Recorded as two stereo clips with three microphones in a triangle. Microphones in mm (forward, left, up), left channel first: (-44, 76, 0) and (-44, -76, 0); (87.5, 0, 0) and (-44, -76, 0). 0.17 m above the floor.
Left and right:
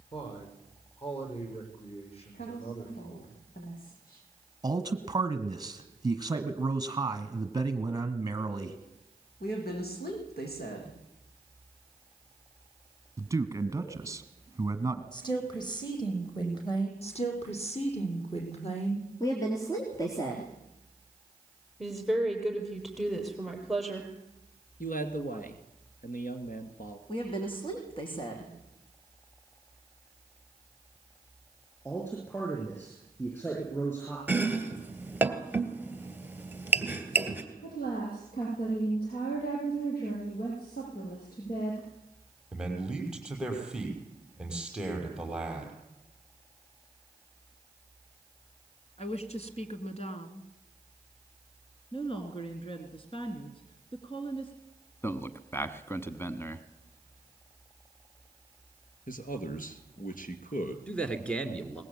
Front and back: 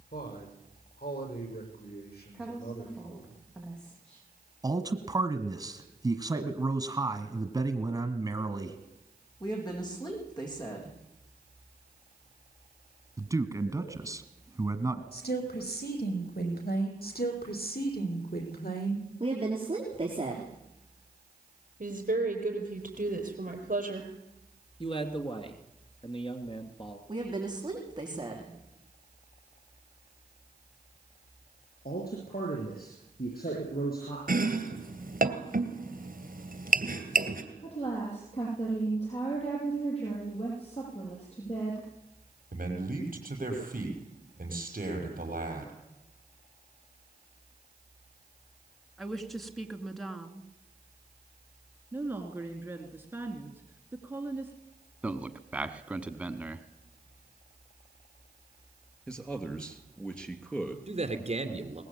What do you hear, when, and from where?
0.1 s a man speaking: 40° left, 7.5 m
2.3 s a woman speaking: 115° left, 8.5 m
4.6 s a man speaking: 120° right, 1.4 m
9.4 s a woman speaking: 95° left, 9 m
13.2 s a man speaking: 120° right, 1.7 m
15.1 s a woman speaking: 30° left, 5.5 m
17.0 s a woman speaking: 40° left, 6.5 m
19.2 s a woman speaking: 155° left, 4 m
21.8 s a woman speaking: straight behind, 5.5 m
24.8 s a man speaking: 80° left, 2.5 m
27.1 s a woman speaking: 145° left, 7.5 m
31.9 s a man speaking: 15° left, 7 m
34.3 s chopping: 165° right, 2.5 m
37.6 s a woman speaking: 80° left, 7 m
42.5 s a man speaking: 175° right, 6 m
49.0 s a woman speaking: 120° left, 2.5 m
51.9 s a woman speaking: 135° left, 2.5 m
55.0 s a man speaking: 140° left, 1.2 m
59.1 s a man speaking: 115° left, 3 m
60.9 s a man speaking: 170° left, 3 m